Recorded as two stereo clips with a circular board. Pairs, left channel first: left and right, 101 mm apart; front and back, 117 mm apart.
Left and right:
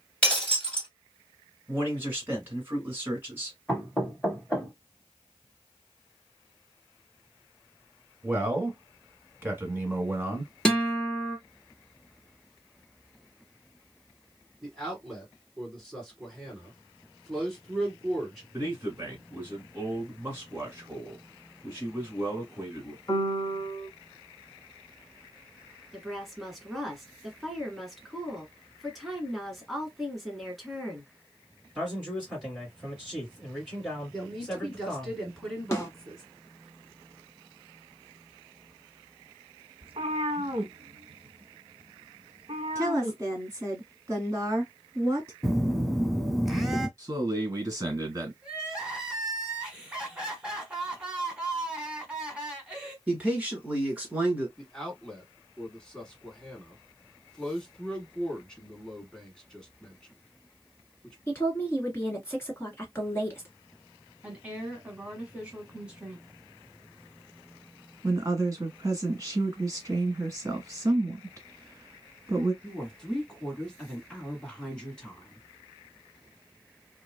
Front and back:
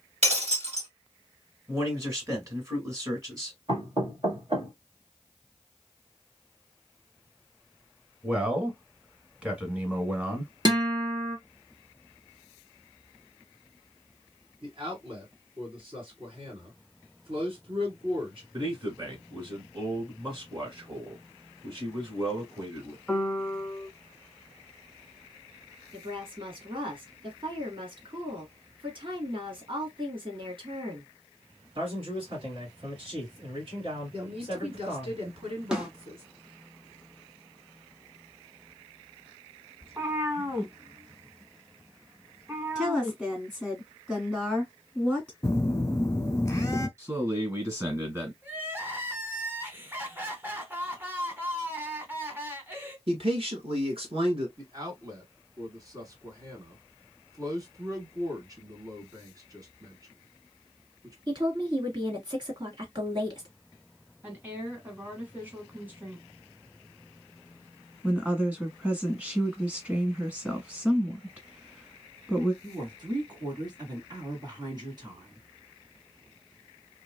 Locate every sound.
0.2 s breaking glass: 170° left, 2 m
1.7 s a man speaking: 145° right, 1.5 m
3.7 s knocking: 165° left, 2 m
8.2 s a man speaking: 115° right, 1.0 m
10.7 s a guitar: 165° left, 1.3 m
14.6 s a man speaking: 175° left, 2.5 m
18.5 s a man speaking: 155° right, 1.8 m
23.1 s a piano: 90° left, 1.5 m
25.9 s a woman speaking: straight behind, 1.4 m
31.8 s a man speaking: 175° left, 2 m
34.1 s a woman speaking: 175° left, 2 m
35.7 s a snare drum: 105° left, 1.0 m
39.8 s a cat meowing: 115° right, 0.9 m
42.8 s a woman speaking: 120° right, 1.8 m
45.4 s a phone buzzing: 5° right, 0.7 m
47.0 s a man speaking: 130° right, 2 m
48.4 s crying: 150° right, 1.0 m
53.1 s a man speaking: 165° right, 1.7 m
54.6 s a man speaking: 165° left, 1.2 m
61.3 s a woman speaking: 145° left, 1.6 m
64.2 s a woman speaking: 145° right, 1.2 m
68.0 s a woman speaking: 110° right, 1.3 m
72.6 s a woman speaking: 165° left, 1.6 m